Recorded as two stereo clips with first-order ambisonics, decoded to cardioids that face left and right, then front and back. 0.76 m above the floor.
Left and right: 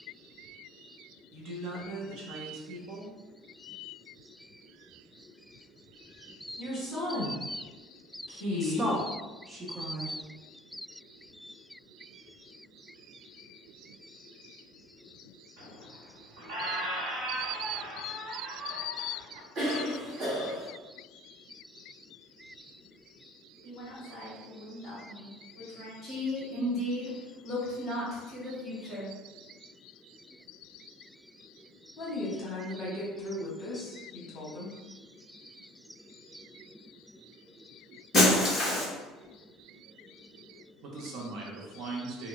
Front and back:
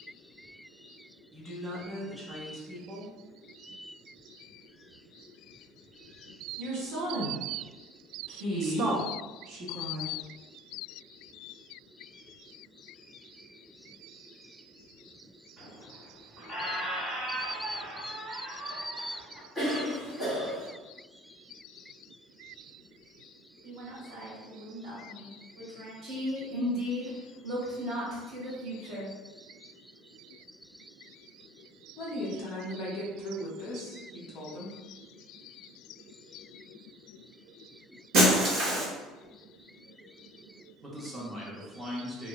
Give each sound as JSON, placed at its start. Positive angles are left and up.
{"t": 1.3, "sound": "a woman speaking", "azimuth_deg": -105, "distance_m": 0.7}
{"t": 6.6, "sound": "a woman speaking", "azimuth_deg": 160, "distance_m": 1.5}
{"t": 8.6, "sound": "a woman speaking", "azimuth_deg": -155, "distance_m": 0.5}
{"t": 15.6, "sound": "a squeak", "azimuth_deg": -115, "distance_m": 1.1}
{"t": 19.6, "sound": "a cough", "azimuth_deg": -90, "distance_m": 1.1}
{"t": 23.6, "sound": "a woman speaking", "azimuth_deg": -170, "distance_m": 1.5}
{"t": 26.0, "sound": "a woman speaking", "azimuth_deg": -175, "distance_m": 0.8}
{"t": 32.0, "sound": "a woman speaking", "azimuth_deg": 40, "distance_m": 0.6}
{"t": 38.1, "sound": "breaking glass", "azimuth_deg": 155, "distance_m": 0.8}
{"t": 40.8, "sound": "a man speaking", "azimuth_deg": -110, "distance_m": 0.5}